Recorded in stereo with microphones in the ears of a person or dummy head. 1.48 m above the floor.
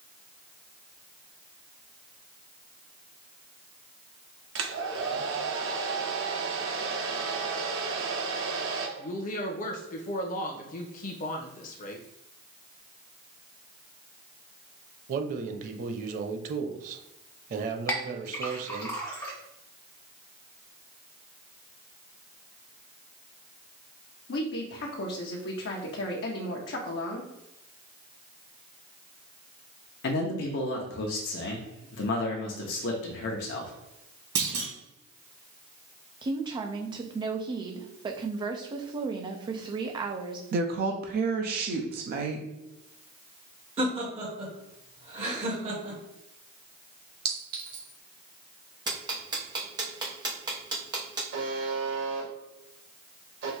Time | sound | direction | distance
4.5 | a hair dryer | 70° right (ahead or behind) | 0.8 m
9.0 | a woman speaking | 50° left (ahead or behind) | 0.7 m
15.1 | a man speaking | 50° right (ahead or behind) | 0.7 m
17.9 | a clink | 20° left (ahead or behind) | 1.0 m
24.3 | a woman speaking | 75° left (ahead or behind) | 0.8 m
30.0 | a man speaking | 70° left (ahead or behind) | 0.9 m
34.4 | a clunk | 80° right | 2 m
36.2 | a woman speaking | 20° right (ahead or behind) | 0.6 m
40.5 | a woman speaking | 45° right (ahead or behind) | 0.6 m
43.8 | laughter | 25° right (ahead or behind) | 1.8 m
47.2 | a clink | 55° right (ahead or behind) | 1.6 m
48.9 | ticking | 20° right (ahead or behind) | 0.9 m
51.3 | a buzzer | 80° right | 1.8 m